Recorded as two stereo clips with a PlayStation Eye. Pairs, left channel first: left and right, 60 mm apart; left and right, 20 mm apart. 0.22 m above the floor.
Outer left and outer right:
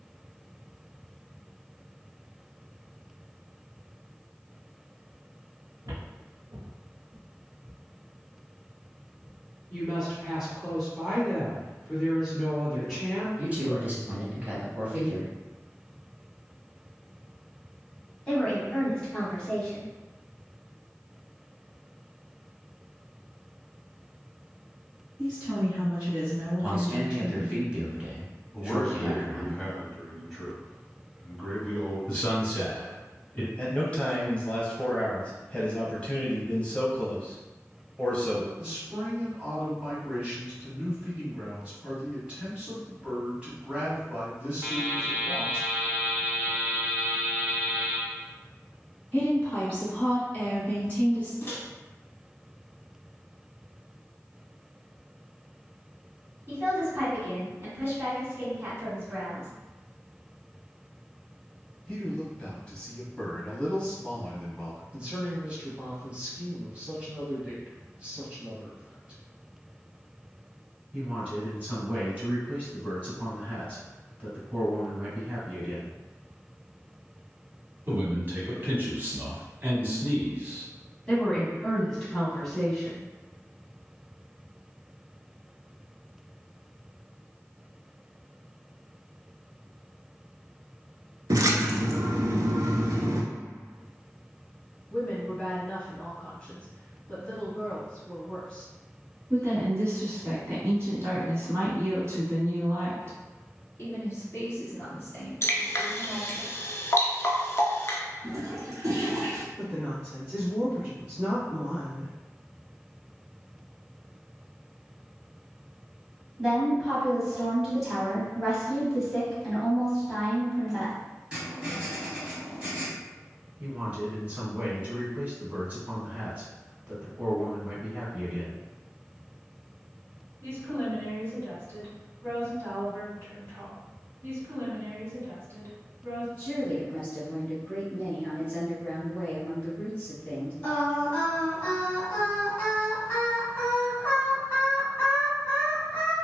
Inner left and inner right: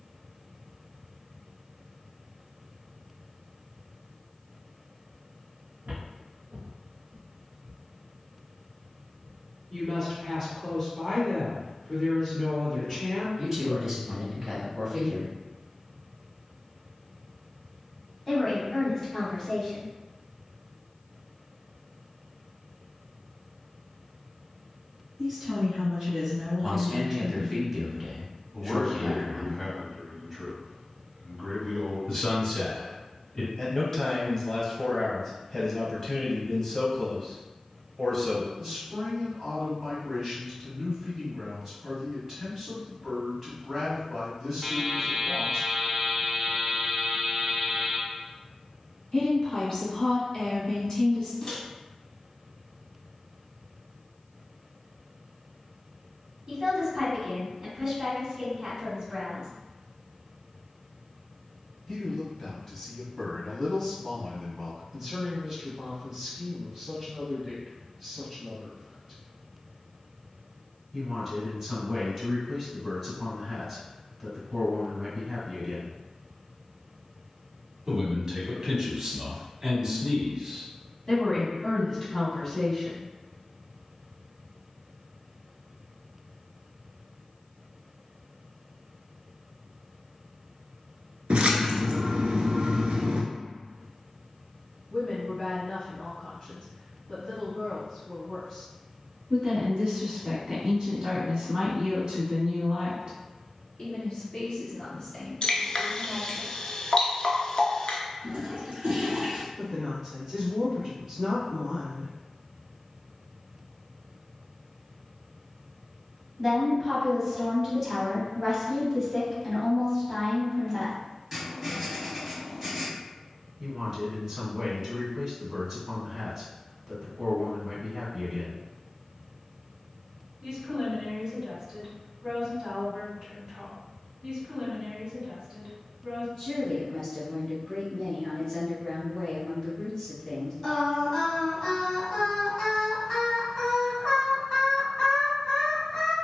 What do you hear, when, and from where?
5.8 s footsteps: 80° right, 0.9 m; by 9.4 s 5° left (ahead or behind), 1.6 m
9.7 s a woman speaking: centre (ahead or behind), 1.8 m
13.4 s a man speaking: 25° right (ahead or behind), 1.2 m
18.3 s a woman speaking: 15° left (ahead or behind), 1.1 m
25.2 s a woman speaking: 20° right (ahead or behind), 1.9 m
26.6 s a man speaking: 15° right (ahead or behind), 0.9 m
28.5 s a man speaking: 5° left (ahead or behind), 1.4 m
32.1 s a man speaking: 20° left (ahead or behind), 1.8 m
33.6 s a man speaking: 20° left (ahead or behind), 1.0 m
38.6 s a man speaking: 20° right (ahead or behind), 1.6 m
44.6 s a buzzer: 40° right (ahead or behind), 1.2 m
49.1 s a woman speaking: 25° left (ahead or behind), 1.7 m
51.4 s a microwave: 35° left (ahead or behind), 0.9 m
56.5 s a woman speaking: 40° right (ahead or behind), 1.6 m
61.9 s a man speaking: 15° left (ahead or behind), 1.1 m
64.9 s a man speaking: 20° right (ahead or behind), 1.1 m
70.9 s a man speaking: 20° right (ahead or behind), 1.7 m
77.9 s a man speaking: 35° right (ahead or behind), 1.1 m
81.1 s a woman speaking: 10° left (ahead or behind), 1.3 m
91.3 s a splash: 80° right, 0.6 m
94.9 s a woman speaking: 20° left (ahead or behind), 1.0 m
99.3 s a woman speaking: 50° right (ahead or behind), 1.5 m
103.8 s a woman speaking: 40° left (ahead or behind), 1.7 m
105.4 s dripping: 45° left (ahead or behind), 0.5 m
108.2 s a toilet flushing: 70° right (ahead or behind), 1.0 m
109.6 s a woman speaking: 15° right (ahead or behind), 1.3 m
116.4 s a woman speaking: centre (ahead or behind), 1.4 m
121.3 s writing: 20° right (ahead or behind), 1.4 m
123.6 s a man speaking: 25° right (ahead or behind), 1.5 m
130.4 s a woman speaking: 45° right (ahead or behind), 2.0 m
134.2 s a woman speaking: 45° right (ahead or behind), 2.0 m
136.4 s a woman speaking: 25° left (ahead or behind), 1.8 m
140.6 s singing: 25° left (ahead or behind), 1.4 m